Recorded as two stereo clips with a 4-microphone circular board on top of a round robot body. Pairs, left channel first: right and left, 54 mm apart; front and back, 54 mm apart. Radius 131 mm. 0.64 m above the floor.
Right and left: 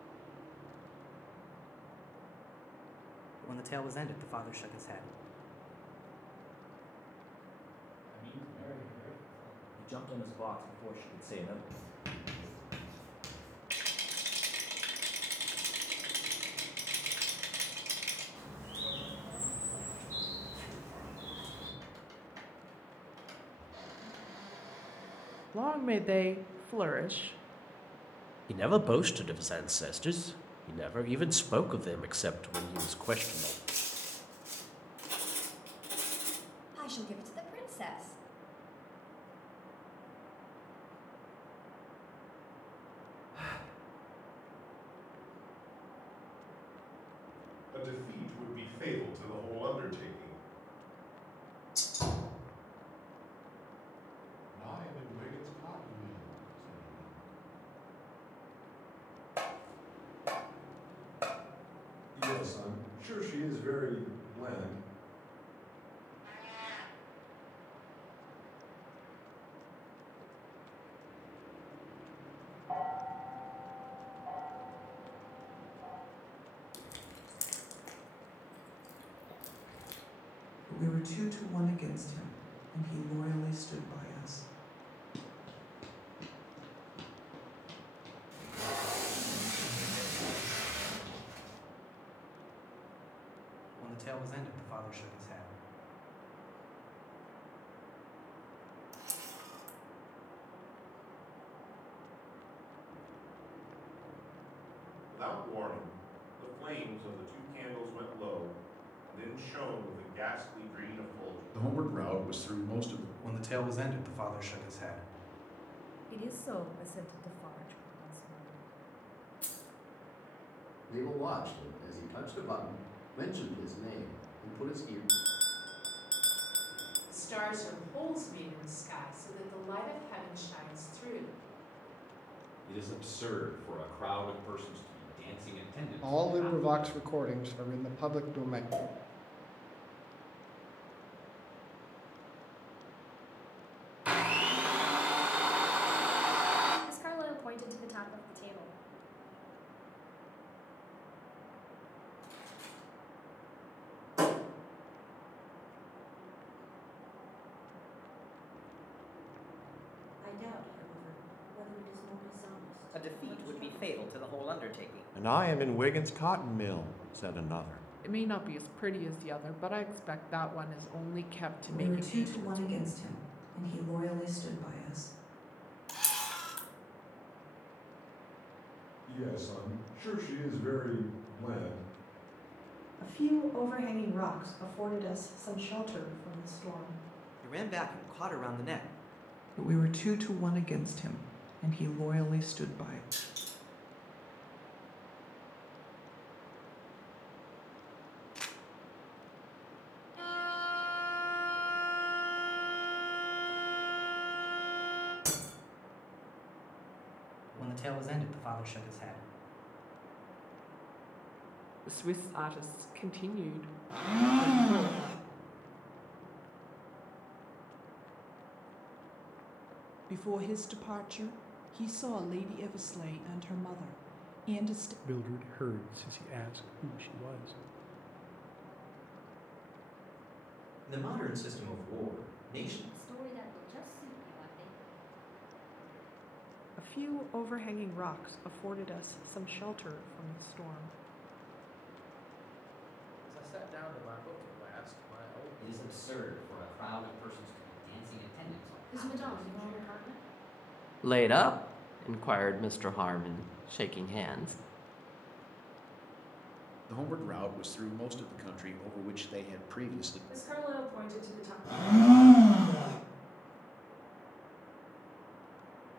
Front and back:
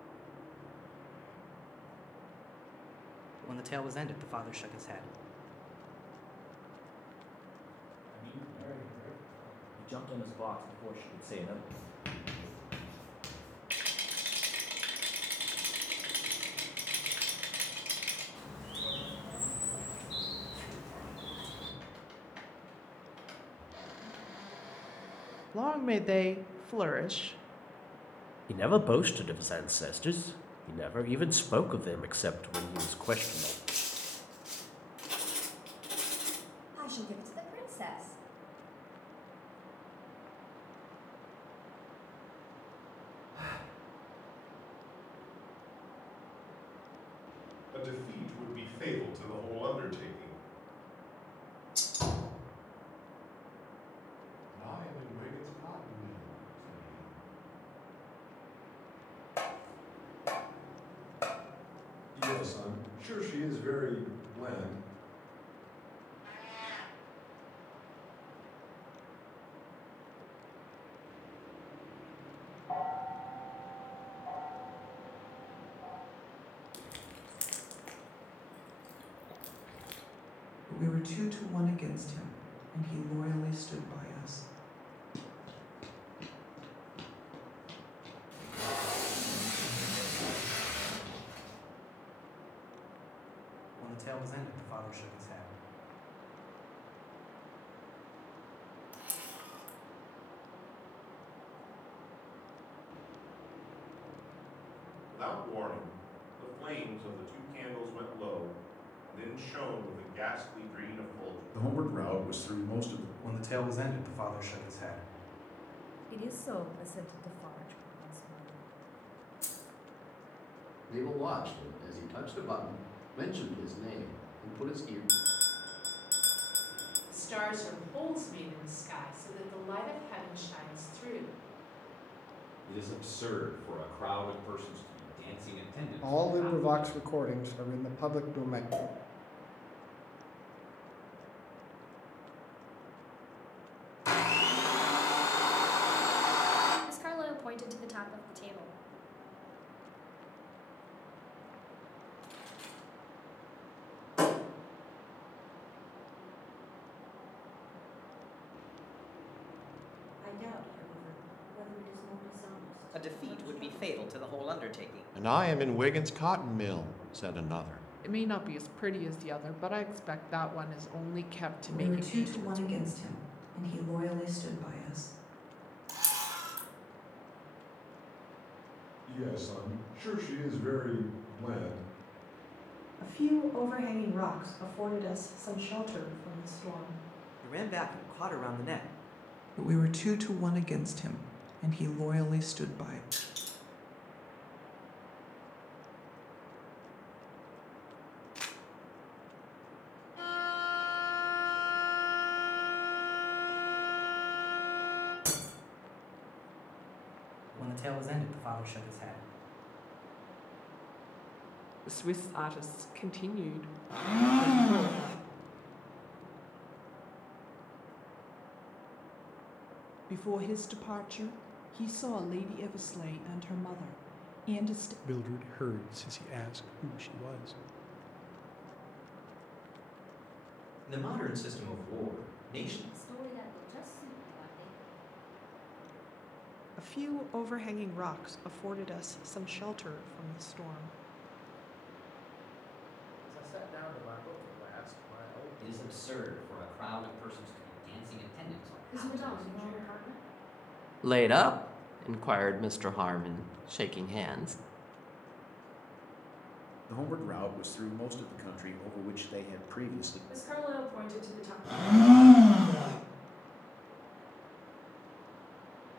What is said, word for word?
When the tale was ended, the father shook his head. I mean, Mary, Mary. He jumped on his box before she could say another word. Long may they flourish. He never boasted of his ancestors. He never even spoke of them except when he was questionable. I shall give it to the princess. A defeat would be fatal to the whole undertaking. I am in greatest compliment. Yes, I'm sure she is very bland. We were two to one against him, and he loyally stood by us. When the tale was ended, the father shook his head. Without warning, the flames of the two candles went low, and then shone with a ghastly green effulgence. The homeward route was through most of it. When the tale was ended, the father shook his head. It is so, assented Defarge once more. Mabel watched him as he touched a button, mentioned his name, and put his ear. The stars are holes made in the sky so that the light of heaven shines through. It is absurd for a crowd of persons to be dancing attendance. All LibriVox recordings are in the public domain. Miss Carlo pointed to the top of the table. I doubt, however, whether it is more dishonest. A defeat would be fatal to the whole undertaking. And I am in Wiggins' cotton mill, said another. It may not be as pretty as the other, but I expect that one is only kept to make it easier. We were two to one against him, and he loyally stood by us. Yes, I'm sure she is very bland. A few overhanging rocks afforded us some shelter from the storm. He ran back and caught her around the neck. But we were two to one against him, and he loyally stood by it. When the tale was ended, the father shook his head. The Swiss artists continued. Before his departure, he saw Lady Eversley and her mother, and a st- Mildred heard as he asked who she was. In the modern system of war, nations... A few overhanging rocks afforded us some shelter from the storm. As I sat down to my book at last, my old... It is absurd for a crowd of persons to be dancing attendance like... Is Madame in your own apartment? Laid up? Inquired Mister Harmon, shaking hands. The homeward route was through most of the country over which they had previously... Miss Carlisle pointed to the top.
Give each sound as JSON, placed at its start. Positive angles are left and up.
{"t": 3.4, "sound": "a man speaking", "azimuth_deg": -110, "distance_m": 0.7}
{"t": 8.1, "sound": "a man speaking", "azimuth_deg": -35, "distance_m": 4.5}
{"t": 9.8, "sound": "a man speaking", "azimuth_deg": -50, "distance_m": 0.9}
{"t": 11.7, "sound": "writing", "azimuth_deg": 60, "distance_m": 0.7}
{"t": 13.7, "sound": "a rattle", "azimuth_deg": 125, "distance_m": 1.4}
{"t": 18.4, "sound": "a bird", "azimuth_deg": 95, "distance_m": 3.0}
{"t": 21.8, "sound": "a squeak", "azimuth_deg": 105, "distance_m": 1.4}
{"t": 25.5, "sound": "a woman speaking", "azimuth_deg": 115, "distance_m": 0.6}
{"t": 28.5, "sound": "a man speaking", "azimuth_deg": 15, "distance_m": 0.6}
{"t": 32.5, "sound": "writing", "azimuth_deg": 105, "distance_m": 1.7}
{"t": 36.8, "sound": "a woman speaking", "azimuth_deg": 170, "distance_m": 1.3}
{"t": 43.3, "sound": "a gasp", "azimuth_deg": 170, "distance_m": 0.5}
{"t": 47.7, "sound": "a man speaking", "azimuth_deg": 95, "distance_m": 4.0}
{"t": 51.8, "sound": "a gunshot", "azimuth_deg": -65, "distance_m": 4.0}
{"t": 54.5, "sound": "a man speaking", "azimuth_deg": -10, "distance_m": 3.5}
{"t": 59.4, "sound": "tapping", "azimuth_deg": 40, "distance_m": 0.7}
{"t": 62.1, "sound": "a man speaking", "azimuth_deg": 100, "distance_m": 4.0}
{"t": 66.2, "sound": "a cat meowing", "azimuth_deg": 80, "distance_m": 4.0}
{"t": 72.7, "sound": "a bell", "azimuth_deg": 35, "distance_m": 1.6}
{"t": 76.7, "sound": "crushing", "azimuth_deg": -65, "distance_m": 0.5}
{"t": 80.7, "sound": "a woman speaking", "azimuth_deg": -70, "distance_m": 2.5}
{"t": 85.2, "sound": "running footsteps", "azimuth_deg": 0, "distance_m": 0.6}
{"t": 88.3, "sound": "tape being pulled", "azimuth_deg": 60, "distance_m": 2.5}
{"t": 93.8, "sound": "a man speaking", "azimuth_deg": -20, "distance_m": 1.5}
{"t": 98.9, "sound": "a camera shutter", "azimuth_deg": 120, "distance_m": 0.7}
{"t": 105.1, "sound": "a man speaking", "azimuth_deg": 100, "distance_m": 4.0}
{"t": 111.5, "sound": "a man speaking", "azimuth_deg": 20, "distance_m": 2.0}
{"t": 113.2, "sound": "a man speaking", "azimuth_deg": 5, "distance_m": 1.9}
{"t": 116.1, "sound": "a woman speaking", "azimuth_deg": -45, "distance_m": 1.1}
{"t": 119.4, "sound": "keys jangling", "azimuth_deg": -30, "distance_m": 1.4}
{"t": 120.9, "sound": "a man speaking", "azimuth_deg": -65, "distance_m": 3.0}
{"t": 125.1, "sound": "a bell", "azimuth_deg": -20, "distance_m": 0.7}
{"t": 127.1, "sound": "a woman speaking", "azimuth_deg": -55, "distance_m": 3.5}
{"t": 132.7, "sound": "a man speaking", "azimuth_deg": -10, "distance_m": 2.5}
{"t": 136.0, "sound": "a man speaking", "azimuth_deg": 15, "distance_m": 1.0}
{"t": 138.7, "sound": "a pop", "azimuth_deg": 70, "distance_m": 4.0}
{"t": 144.1, "sound": "a blender", "azimuth_deg": 20, "distance_m": 0.9}
{"t": 146.9, "sound": "a woman speaking", "azimuth_deg": -95, "distance_m": 1.4}
{"t": 152.2, "sound": "a pop", "azimuth_deg": -75, "distance_m": 4.5}
{"t": 154.2, "sound": "a thud", "azimuth_deg": 75, "distance_m": 1.8}
{"t": 160.2, "sound": "a woman speaking", "azimuth_deg": 125, "distance_m": 4.0}
{"t": 162.9, "sound": "a man speaking", "azimuth_deg": -105, "distance_m": 1.1}
{"t": 165.2, "sound": "a man speaking", "azimuth_deg": -105, "distance_m": 0.6}
{"t": 168.0, "sound": "a woman speaking", "azimuth_deg": -55, "distance_m": 0.6}
{"t": 171.7, "sound": "a woman speaking", "azimuth_deg": -70, "distance_m": 3.5}
{"t": 175.9, "sound": "a camera shutter", "azimuth_deg": -175, "distance_m": 1.0}
{"t": 179.1, "sound": "a man speaking", "azimuth_deg": -85, "distance_m": 2.0}
{"t": 183.0, "sound": "a woman speaking", "azimuth_deg": -35, "distance_m": 4.0}
{"t": 187.4, "sound": "a man speaking", "azimuth_deg": -5, "distance_m": 1.0}
{"t": 189.6, "sound": "a woman speaking", "azimuth_deg": -85, "distance_m": 0.8}
{"t": 193.1, "sound": "crushing", "azimuth_deg": 90, "distance_m": 4.0}
{"t": 198.3, "sound": "crumpling", "azimuth_deg": -40, "distance_m": 1.1}
{"t": 200.2, "sound": "a violin", "azimuth_deg": -35, "distance_m": 1.6}
{"t": 205.2, "sound": "breaking glass", "azimuth_deg": 130, "distance_m": 1.3}
{"t": 207.5, "sound": "a man speaking", "azimuth_deg": -160, "distance_m": 1.3}
{"t": 211.9, "sound": "a woman speaking", "azimuth_deg": 55, "distance_m": 0.9}
{"t": 213.9, "sound": "a blender", "azimuth_deg": 40, "distance_m": 1.2}
{"t": 220.1, "sound": "a woman speaking", "azimuth_deg": 35, "distance_m": 0.6}
{"t": 225.0, "sound": "a man speaking", "azimuth_deg": 90, "distance_m": 0.6}
{"t": 230.9, "sound": "a man speaking", "azimuth_deg": 75, "distance_m": 2.5}
{"t": 232.9, "sound": "a woman speaking", "azimuth_deg": 30, "distance_m": 1.9}
{"t": 236.8, "sound": "a woman speaking", "azimuth_deg": -100, "distance_m": 0.6}
{"t": 243.3, "sound": "a man speaking", "azimuth_deg": 5, "distance_m": 1.9}
{"t": 245.6, "sound": "a man speaking", "azimuth_deg": -75, "distance_m": 3.0}
{"t": 248.9, "sound": "a woman speaking", "azimuth_deg": 0, "distance_m": 2.0}
{"t": 251.0, "sound": "a woman speaking", "azimuth_deg": -125, "distance_m": 0.7}
{"t": 256.9, "sound": "a man speaking", "azimuth_deg": 10, "distance_m": 1.1}
{"t": 260.3, "sound": "a woman speaking", "azimuth_deg": 95, "distance_m": 3.0}
{"t": 261.6, "sound": "a blender", "azimuth_deg": -85, "distance_m": 3.0}